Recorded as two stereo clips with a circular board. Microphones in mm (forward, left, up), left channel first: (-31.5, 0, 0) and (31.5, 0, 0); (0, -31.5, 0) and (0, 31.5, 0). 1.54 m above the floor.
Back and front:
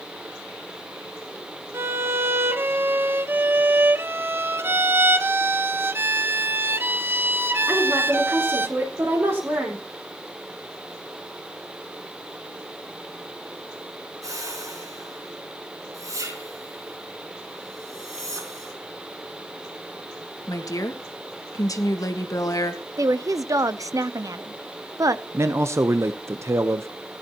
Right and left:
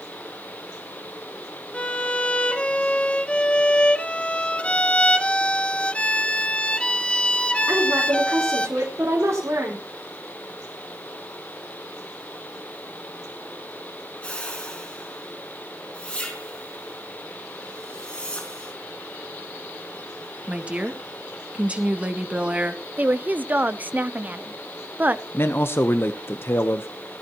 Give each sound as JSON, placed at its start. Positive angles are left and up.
{"t": 1.7, "sound": "a violin", "azimuth_deg": -30, "distance_m": 0.8}
{"t": 7.7, "sound": "a woman speaking", "azimuth_deg": 35, "distance_m": 4.0}
{"t": 14.2, "sound": "a whoosh", "azimuth_deg": -20, "distance_m": 4.0}
{"t": 20.5, "sound": "a woman speaking", "azimuth_deg": 160, "distance_m": 1.7}
{"t": 23.0, "sound": "a woman speaking", "azimuth_deg": 25, "distance_m": 0.6}
{"t": 25.3, "sound": "a man speaking", "azimuth_deg": -40, "distance_m": 0.8}